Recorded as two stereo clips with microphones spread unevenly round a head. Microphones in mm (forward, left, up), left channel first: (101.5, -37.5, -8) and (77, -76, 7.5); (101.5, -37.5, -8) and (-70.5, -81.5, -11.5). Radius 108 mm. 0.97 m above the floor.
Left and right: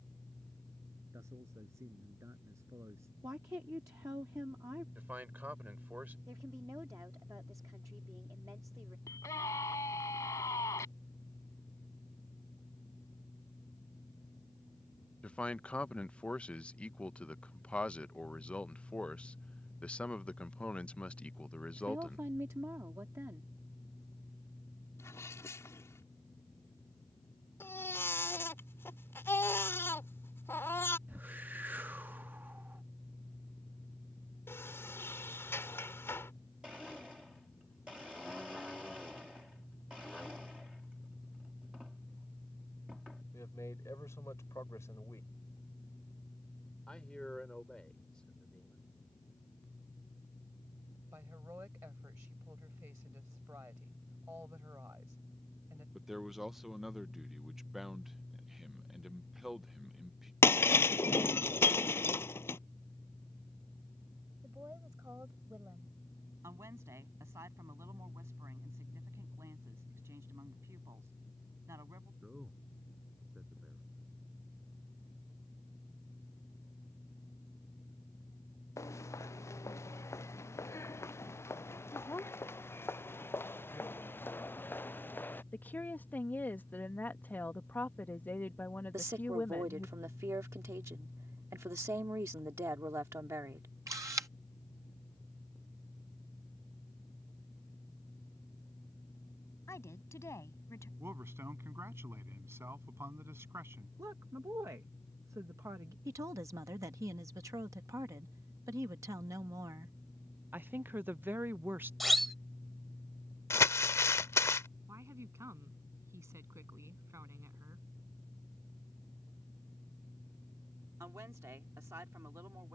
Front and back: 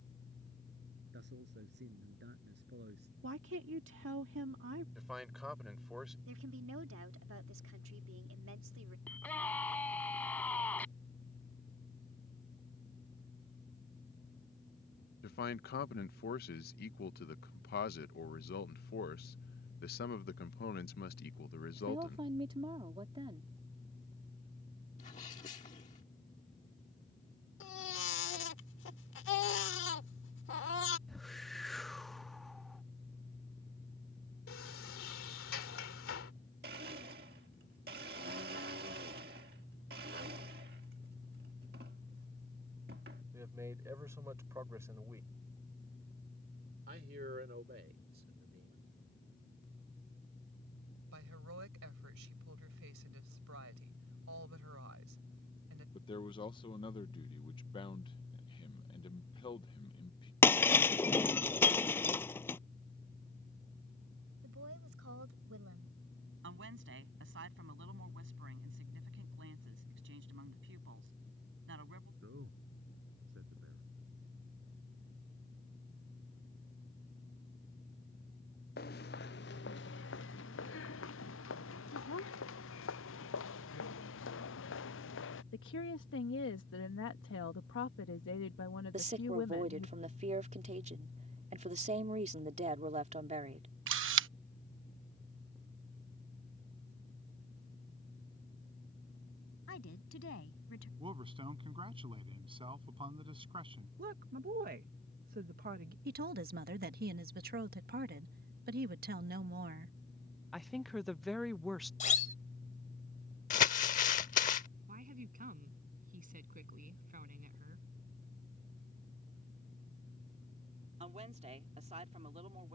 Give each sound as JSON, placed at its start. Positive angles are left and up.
{"t": 1.1, "sound": "a man speaking", "azimuth_deg": -145}
{"t": 3.2, "sound": "a woman speaking", "azimuth_deg": -165}
{"t": 5.0, "sound": "a man speaking", "azimuth_deg": -80}
{"t": 6.3, "sound": "a woman speaking", "azimuth_deg": 175}
{"t": 9.1, "sound": "a scream", "azimuth_deg": 95}
{"t": 15.2, "sound": "a man speaking", "azimuth_deg": 25}
{"t": 21.8, "sound": "a woman speaking", "azimuth_deg": -105}
{"t": 25.0, "sound": "a sneeze", "azimuth_deg": 75}
{"t": 27.6, "sound": "a baby crying", "azimuth_deg": 20}
{"t": 31.1, "sound": "a whoosh", "azimuth_deg": -75}
{"t": 34.5, "sound": "a sliding door", "azimuth_deg": 30}
{"t": 36.6, "sound": "a blender", "azimuth_deg": 150}
{"t": 43.3, "sound": "a man speaking", "azimuth_deg": 115}
{"t": 46.9, "sound": "a man speaking", "azimuth_deg": 140}
{"t": 51.1, "sound": "a woman speaking", "azimuth_deg": 175}
{"t": 56.0, "sound": "a man speaking", "azimuth_deg": 0}
{"t": 60.4, "sound": "breaking glass", "azimuth_deg": 85}
{"t": 64.4, "sound": "a woman speaking", "azimuth_deg": 175}
{"t": 66.4, "sound": "a woman speaking", "azimuth_deg": -160}
{"t": 72.2, "sound": "a man speaking", "azimuth_deg": 155}
{"t": 78.8, "sound": "footsteps", "azimuth_deg": 65}
{"t": 85.5, "sound": "a woman speaking", "azimuth_deg": 20}
{"t": 88.9, "sound": "a woman speaking", "azimuth_deg": -115}
{"t": 93.9, "sound": "a camera shutter", "azimuth_deg": -165}
{"t": 99.7, "sound": "a woman speaking", "azimuth_deg": 50}
{"t": 101.0, "sound": "a man speaking", "azimuth_deg": -105}
{"t": 104.0, "sound": "a woman speaking", "azimuth_deg": -145}
{"t": 106.0, "sound": "a woman speaking", "azimuth_deg": -140}
{"t": 110.5, "sound": "a woman speaking", "azimuth_deg": -75}
{"t": 112.0, "sound": "a siren", "azimuth_deg": -35}
{"t": 113.5, "sound": "crumpling", "azimuth_deg": 45}
{"t": 114.9, "sound": "a woman speaking", "azimuth_deg": -125}
{"t": 121.0, "sound": "a woman speaking", "azimuth_deg": -115}